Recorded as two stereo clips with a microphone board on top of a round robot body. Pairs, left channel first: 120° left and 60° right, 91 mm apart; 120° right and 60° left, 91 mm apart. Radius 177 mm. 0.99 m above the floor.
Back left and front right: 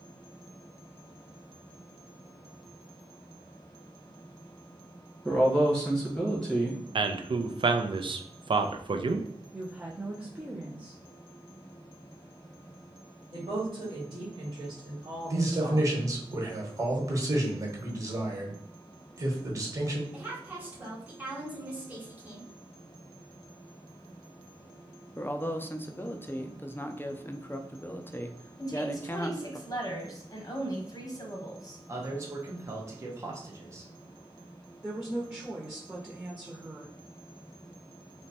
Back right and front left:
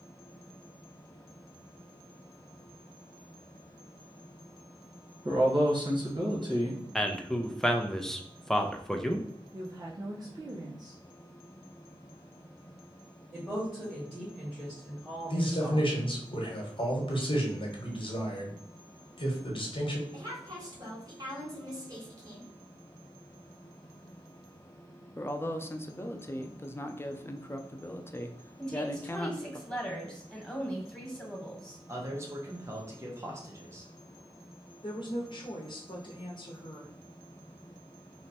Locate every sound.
5.2 s a man speaking: 40° left, 1.4 m
7.0 s a man speaking: 35° right, 0.5 m
9.5 s a woman speaking: 15° left, 0.6 m
13.3 s a woman speaking: 15° right, 1.7 m
15.3 s a man speaking: 110° right, 1.2 m
20.1 s a woman speaking: 15° left, 1.5 m
25.2 s a man speaking: straight behind, 0.5 m
28.6 s a woman speaking: 160° left, 1.2 m
31.9 s a man speaking: straight ahead, 0.9 m
34.8 s a woman speaking: 130° right, 0.9 m